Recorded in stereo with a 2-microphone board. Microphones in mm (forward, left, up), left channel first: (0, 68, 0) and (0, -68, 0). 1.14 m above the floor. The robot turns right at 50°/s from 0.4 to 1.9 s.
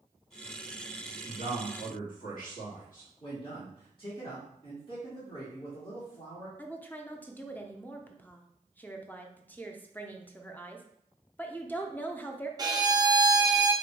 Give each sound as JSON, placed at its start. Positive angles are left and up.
{"t": 1.2, "sound": "a man speaking", "azimuth_deg": 55, "distance_m": 1.8}
{"t": 3.2, "sound": "a man speaking", "side_deg": 40, "distance_m": 1.8}
{"t": 6.6, "sound": "a woman speaking", "side_deg": 10, "distance_m": 0.6}
{"t": 12.6, "sound": "a violin", "side_deg": -30, "distance_m": 0.6}